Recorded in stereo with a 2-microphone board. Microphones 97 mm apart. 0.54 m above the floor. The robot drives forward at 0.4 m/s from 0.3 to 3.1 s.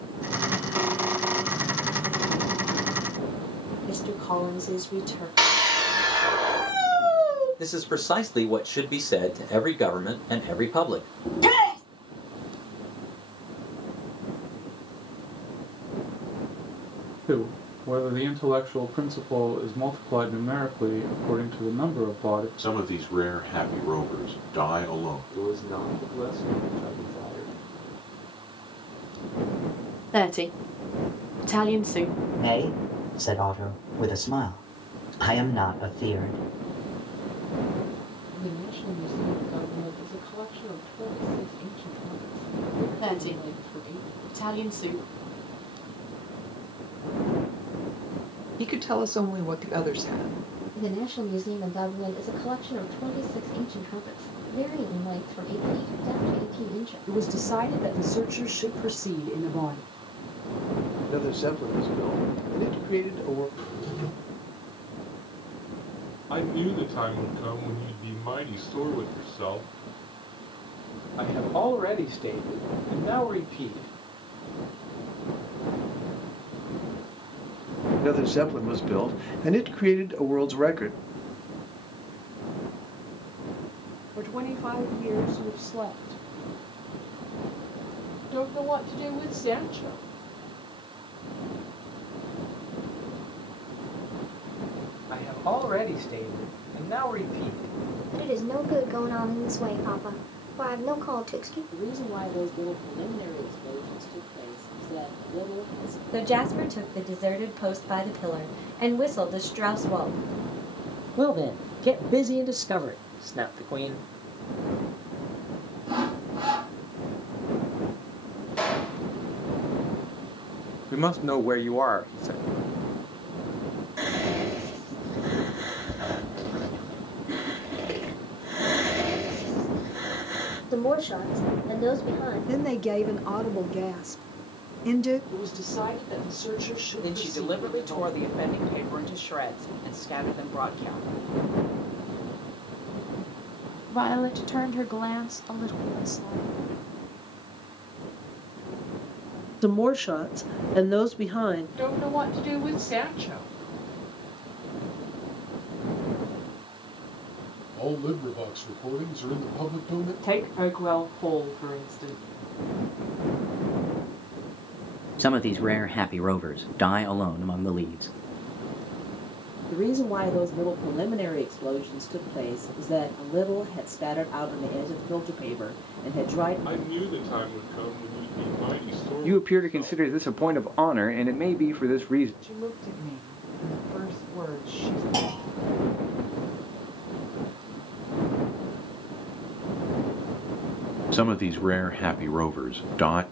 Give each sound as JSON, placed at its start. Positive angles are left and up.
{"t": 3.9, "sound": "a woman speaking", "side_deg": 75, "distance_m": 3.0}
{"t": 5.4, "sound": "a scream", "side_deg": -45, "distance_m": 2.5}
{"t": 7.6, "sound": "a man speaking", "side_deg": 40, "distance_m": 1.6}
{"t": 11.2, "sound": "a shout", "side_deg": 50, "distance_m": 4.0}
{"t": 17.3, "sound": "a man speaking", "side_deg": -40, "distance_m": 1.1}
{"t": 22.6, "sound": "a man speaking", "side_deg": 55, "distance_m": 3.0}
{"t": 25.3, "sound": "a man speaking", "side_deg": 45, "distance_m": 3.0}
{"t": 30.1, "sound": "a woman speaking", "side_deg": 15, "distance_m": 1.0}
{"t": 32.4, "sound": "a man speaking", "side_deg": 50, "distance_m": 4.0}
{"t": 38.4, "sound": "a woman speaking", "side_deg": 75, "distance_m": 3.0}
{"t": 43.0, "sound": "a woman speaking", "side_deg": 65, "distance_m": 2.5}
{"t": 48.6, "sound": "a woman speaking", "side_deg": -55, "distance_m": 1.2}
{"t": 50.8, "sound": "a woman speaking", "side_deg": 50, "distance_m": 3.0}
{"t": 57.1, "sound": "a woman speaking", "side_deg": -30, "distance_m": 1.6}
{"t": 61.1, "sound": "a man speaking", "side_deg": 60, "distance_m": 1.8}
{"t": 63.6, "sound": "a drawer", "side_deg": 70, "distance_m": 3.5}
{"t": 66.3, "sound": "a man speaking", "side_deg": 60, "distance_m": 2.5}
{"t": 71.2, "sound": "a man speaking", "side_deg": 60, "distance_m": 2.5}
{"t": 78.0, "sound": "a man speaking", "side_deg": -5, "distance_m": 1.0}
{"t": 84.2, "sound": "a woman speaking", "side_deg": -25, "distance_m": 0.9}
{"t": 88.3, "sound": "a woman speaking", "side_deg": 55, "distance_m": 3.0}
{"t": 95.1, "sound": "a man speaking", "side_deg": 40, "distance_m": 3.5}
{"t": 98.1, "sound": "a woman speaking", "side_deg": -40, "distance_m": 1.4}
{"t": 101.7, "sound": "a woman speaking", "side_deg": 55, "distance_m": 3.0}
{"t": 106.1, "sound": "a woman speaking", "side_deg": -35, "distance_m": 2.0}
{"t": 111.2, "sound": "a man speaking", "side_deg": -40, "distance_m": 0.9}
{"t": 115.9, "sound": "sawing", "side_deg": -60, "distance_m": 1.2}
{"t": 118.6, "sound": "a gunshot", "side_deg": 10, "distance_m": 1.4}
{"t": 120.9, "sound": "a man speaking", "side_deg": 35, "distance_m": 0.7}
{"t": 124.0, "sound": "whispering", "side_deg": -30, "distance_m": 0.7}
{"t": 130.7, "sound": "a woman speaking", "side_deg": 50, "distance_m": 2.0}
{"t": 132.5, "sound": "a woman speaking", "side_deg": 0, "distance_m": 0.6}
{"t": 135.3, "sound": "a woman speaking", "side_deg": 50, "distance_m": 4.0}
{"t": 137.0, "sound": "a woman speaking", "side_deg": 45, "distance_m": 1.5}
{"t": 143.9, "sound": "a woman speaking", "side_deg": 40, "distance_m": 0.8}
{"t": 149.6, "sound": "a woman speaking", "side_deg": 0, "distance_m": 0.7}
{"t": 151.8, "sound": "a woman speaking", "side_deg": -15, "distance_m": 2.5}
{"t": 157.8, "sound": "a man speaking", "side_deg": 75, "distance_m": 3.0}
{"t": 160.2, "sound": "a woman speaking", "side_deg": 50, "distance_m": 1.5}
{"t": 165.2, "sound": "a man speaking", "side_deg": 20, "distance_m": 0.7}
{"t": 169.7, "sound": "a woman speaking", "side_deg": 30, "distance_m": 1.1}
{"t": 176.7, "sound": "a man speaking", "side_deg": 65, "distance_m": 1.9}
{"t": 179.2, "sound": "a man speaking", "side_deg": -15, "distance_m": 0.7}
{"t": 182.4, "sound": "a woman speaking", "side_deg": -10, "distance_m": 1.6}
{"t": 185.1, "sound": "a clunk", "side_deg": -40, "distance_m": 1.5}
{"t": 191.1, "sound": "a man speaking", "side_deg": 15, "distance_m": 0.7}